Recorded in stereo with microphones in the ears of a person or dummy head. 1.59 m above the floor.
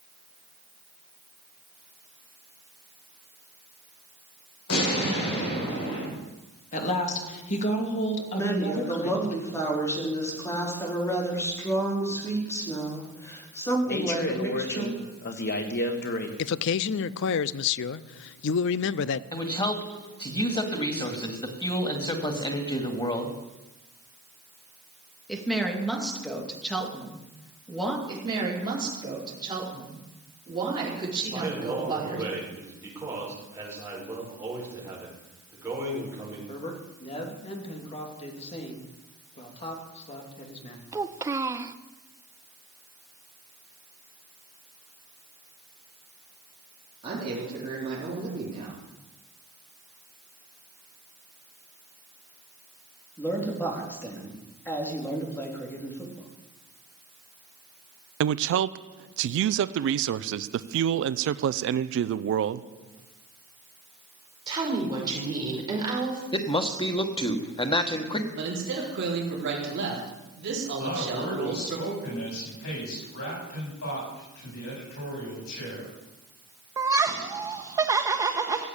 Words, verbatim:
At last, he got a hold of many of the lovely flowers in this class that were rather strong, sweet smell. Something like a mixture of the idea of duration. If occasion requires, monsieur, you will remember that it would help to use up the resources, the fuel and surplus energy of the world. If Mary must go to Cheltenham, why? If Mary must go to Cheltenham, why could she not go by herself? Because, as I would have always to have it, the going and coming. Herbert, Neb and Pencroft did the same, while Top slept at his nap. Papa. I'm able to earn my own living now. Learn to box, then, as you learn to play cricket and football. And which help to use up the resources, the fuel and surplus energy of the world. Tell me what you mean, and I'll... It must be looked to, and that in quick... But instead of coiling from right to left, this olive shell rolls to openness to paste, wrapped in thought to the editorial chair.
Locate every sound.
4.7 s an explosion: 80° left, 8 m
6.7 s a woman speaking: 40° left (ahead or behind), 3 m
8.3 s a woman speaking: 15° left (ahead or behind), 4 m
13.9 s a man speaking: 60° left (ahead or behind), 1.8 m
16.4 s a man speaking: 65° left (ahead or behind), 0.5 m
19.3 s a man speaking: 25° left (ahead or behind), 2.0 m
25.3 s a woman speaking: centre (ahead or behind), 2.5 m
28.1 s a woman speaking: 25° right (ahead or behind), 4 m
31.2 s a man speaking: 20° right (ahead or behind), 6.5 m
36.5 s a man speaking: 30° left (ahead or behind), 3 m
40.9 s a child speaking: 20° right (ahead or behind), 0.9 m
47.0 s a man speaking: 30° right (ahead or behind), 4 m
53.2 s a man speaking: 10° left (ahead or behind), 4 m
58.2 s a man speaking: 70° right (ahead or behind), 0.6 m
64.5 s a woman speaking: 25° right (ahead or behind), 5 m
66.3 s a man speaking: 25° left (ahead or behind), 1.4 m
68.4 s a man speaking: 65° right (ahead or behind), 4 m
70.8 s a man speaking: 85° left, 10 m
76.8 s laughter: 20° right (ahead or behind), 1.0 m